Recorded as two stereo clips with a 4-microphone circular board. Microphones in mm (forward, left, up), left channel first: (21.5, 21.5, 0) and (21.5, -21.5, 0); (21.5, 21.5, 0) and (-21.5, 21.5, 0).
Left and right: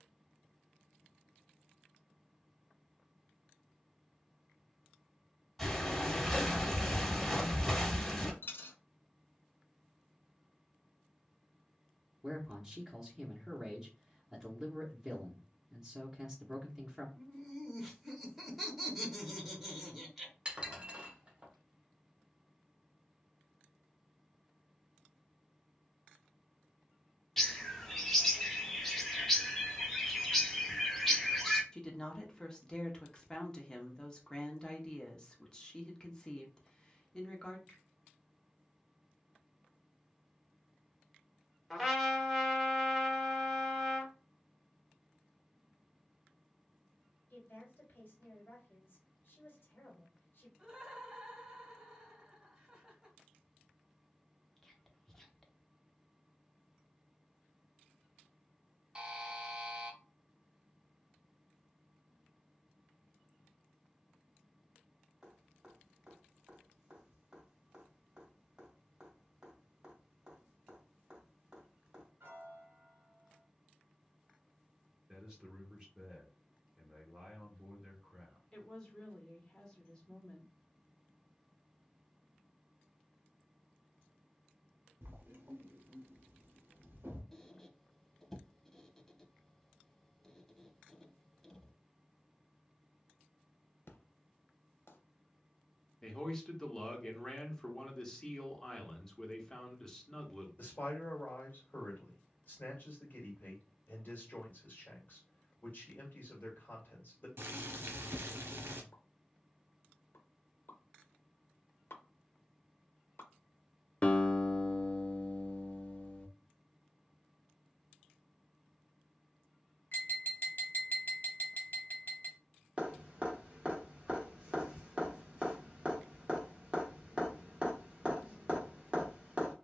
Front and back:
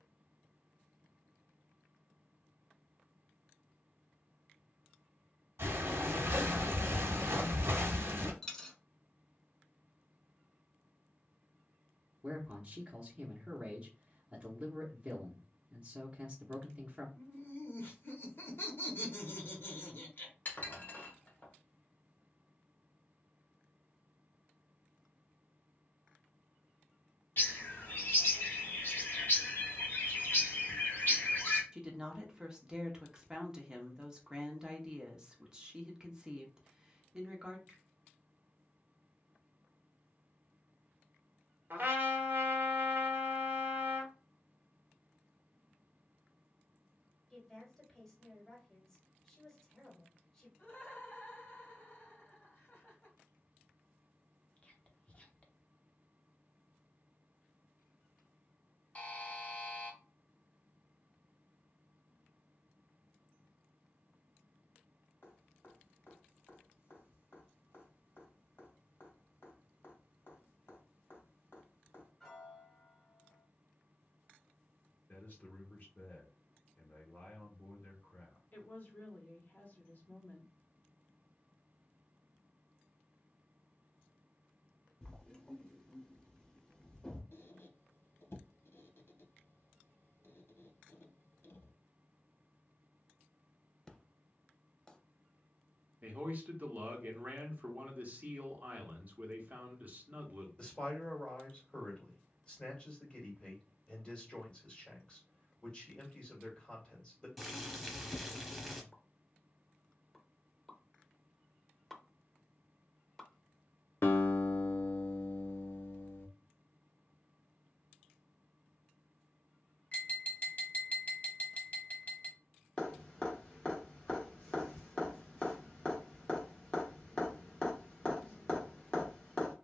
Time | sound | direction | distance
5.6 | breathing | 170° left | 1.1 m
8.4 | a dropped coin | 75° left | 0.9 m
12.2 | a man speaking | 160° right | 0.9 m
17.2 | laughter | 5° right | 1.4 m
20.4 | dishes clattering | 30° right | 1.0 m
27.4 | a bird | 5° left | 1.0 m
31.7 | a woman speaking | 130° left | 0.8 m
37.7 | a finger snap | 130° left | 1.0 m
41.7 | a trumpet | 175° left | 0.9 m
47.3 | a woman speaking | 75° left | 1.7 m
50.6 | laughter | 20° right | 2.5 m
54.6 | whispering | 15° left | 0.7 m
59.0 | a buzzer | 35° right | 0.7 m
65.2 | dripping | 25° right | 2 m
72.2 | a piano | 75° right | 1.3 m
75.1 | a man speaking | 25° right | 1.1 m
78.5 | a woman speaking | 20° left | 1.4 m
85.0 | writing | 70° right | 0.8 m
87.3 | a squeak | 10° left | 0.6 m
93.9 | an explosion | 75° left | 0.6 m
96.0 | a man speaking | 155° left | 1.0 m
100.6 | a man speaking | 70° left | 1.6 m
107.4 | boiling | 90° right | 0.8 m
108.9 | a pop | 85° left | 0.6 m
114.0 | a guitar | 30° left | 0.5 m
119.9 | tapping | 50° left | 1.0 m
122.8 | dripping | 50° right | 1.3 m